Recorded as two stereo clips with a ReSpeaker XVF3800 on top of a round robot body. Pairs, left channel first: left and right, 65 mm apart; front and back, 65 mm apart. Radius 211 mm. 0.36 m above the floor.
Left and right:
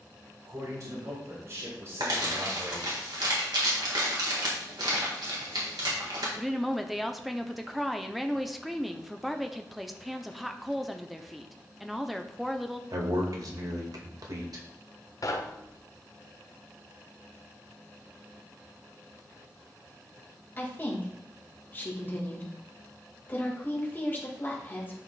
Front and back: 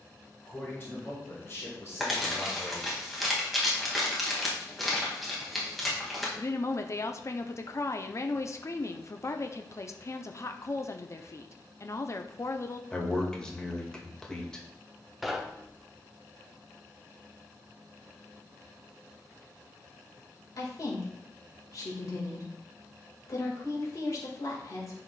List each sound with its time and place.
0.5 s a man speaking: 65° right, 3.5 m; by 2.9 s 35° right, 3.5 m
2.0 s crumpling: 90° right, 2.5 m
6.4 s a woman speaking: straight ahead, 1.0 m
12.9 s a man speaking: 80° right, 2.5 m
15.2 s knocking: 90° left, 1.2 m
20.6 s a woman speaking: 30° left, 2.5 m